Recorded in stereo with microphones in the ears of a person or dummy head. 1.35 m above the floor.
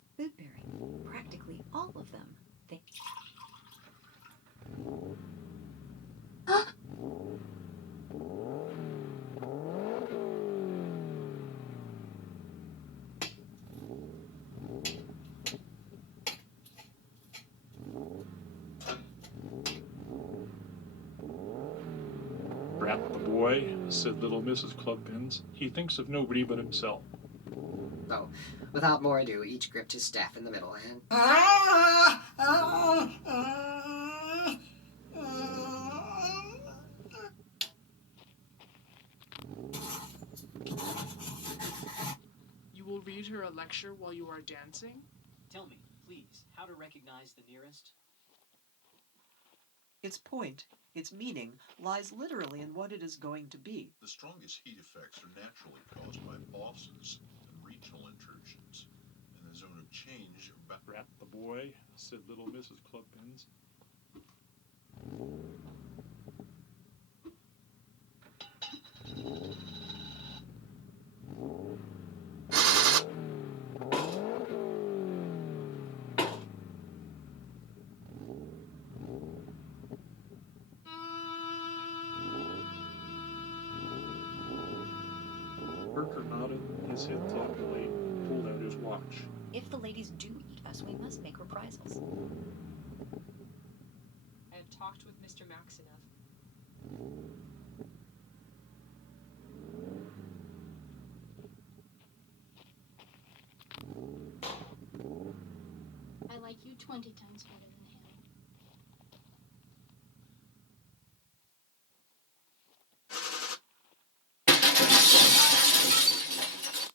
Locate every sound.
0.2 s a woman speaking: 40° right (ahead or behind), 0.6 m
2.9 s a splash: 50° left (ahead or behind), 1.3 m
6.5 s a gasp: 20° left (ahead or behind), 0.5 m
13.2 s chopping: 35° left (ahead or behind), 1.9 m
18.8 s a microwave: 40° left (ahead or behind), 0.9 m
22.8 s a man speaking: 10° left (ahead or behind), 1.4 m
28.1 s a man speaking: 55° left (ahead or behind), 2.5 m
31.1 s crying: 75° left (ahead or behind), 1.4 m
37.6 s a snare drum: centre (ahead or behind), 0.6 m
39.7 s writing: 35° left (ahead or behind), 1.7 m
42.7 s a woman speaking: 55° left (ahead or behind), 0.8 m
45.5 s a man speaking: 25° left (ahead or behind), 2.5 m
50.0 s a man speaking: 45° right (ahead or behind), 0.7 m
54.0 s a man speaking: 65° left (ahead or behind), 1.6 m
60.9 s a man speaking: 40° left (ahead or behind), 0.7 m
62.5 s a whoosh: 35° left (ahead or behind), 3.5 m
68.4 s a dropped coin: 35° left (ahead or behind), 3 m
72.5 s a gunshot: 65° right (ahead or behind), 0.6 m
73.9 s a door slam: 20° left (ahead or behind), 2 m
80.8 s a violin: 45° left (ahead or behind), 1.1 m
86.0 s a man speaking: 50° left (ahead or behind), 3 m
89.5 s a woman speaking: 30° right (ahead or behind), 0.7 m
94.5 s a woman speaking: 35° left (ahead or behind), 2.0 m
104.4 s an explosion: 30° left (ahead or behind), 0.7 m
106.3 s a woman speaking: 40° left (ahead or behind), 2.5 m
113.1 s a gunshot: 65° left (ahead or behind), 0.9 m
114.5 s breaking glass: 5° left (ahead or behind), 1.8 m